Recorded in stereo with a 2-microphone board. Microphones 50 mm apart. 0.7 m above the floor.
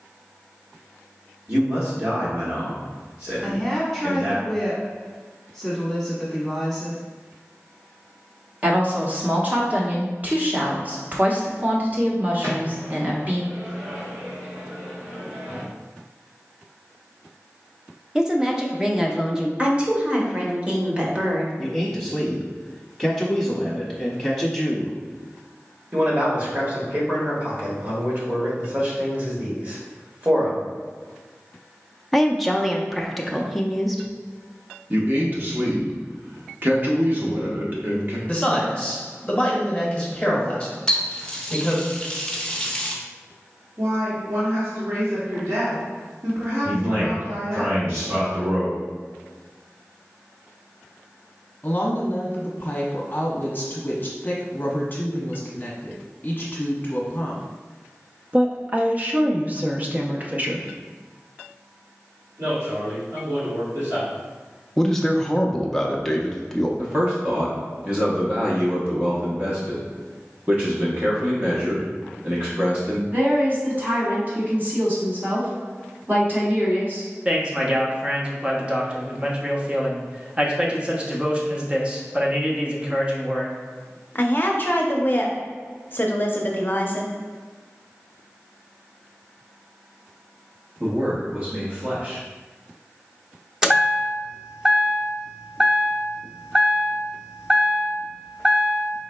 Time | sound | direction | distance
1.5 | a man speaking | 45° right (ahead or behind) | 1.3 m
3.4 | a woman speaking | centre (ahead or behind) | 1.1 m
8.6 | a woman speaking | 30° right (ahead or behind) | 0.9 m
12.4 | a microwave | 60° right (ahead or behind) | 1.6 m
18.1 | a woman speaking | 10° right (ahead or behind) | 0.6 m
19.6 | a woman speaking | 25° right (ahead or behind) | 1.0 m
21.6 | a man speaking | centre (ahead or behind) | 0.9 m
25.9 | a man speaking | 40° right (ahead or behind) | 1.4 m
32.1 | a woman speaking | centre (ahead or behind) | 0.5 m
34.9 | a man speaking | 40° right (ahead or behind) | 1.1 m
38.3 | a man speaking | 20° left (ahead or behind) | 1.1 m
40.9 | a running tap | 20° left (ahead or behind) | 0.6 m
43.8 | a woman speaking | 55° right (ahead or behind) | 1.2 m
46.6 | a man speaking | 60° right (ahead or behind) | 1.7 m
51.6 | a woman speaking | 40° left (ahead or behind) | 1.1 m
58.3 | a woman speaking | 35° right (ahead or behind) | 0.6 m
62.4 | a man speaking | 60° right (ahead or behind) | 2.0 m
64.8 | a man speaking | 10° left (ahead or behind) | 0.5 m
66.8 | a man speaking | 35° right (ahead or behind) | 0.8 m
73.1 | a woman speaking | 35° right (ahead or behind) | 1.4 m
77.2 | a man speaking | 20° right (ahead or behind) | 0.8 m
84.2 | a woman speaking | 40° left (ahead or behind) | 0.7 m
90.8 | a man speaking | 30° right (ahead or behind) | 1.1 m
93.6 | a chime | 10° right (ahead or behind) | 0.6 m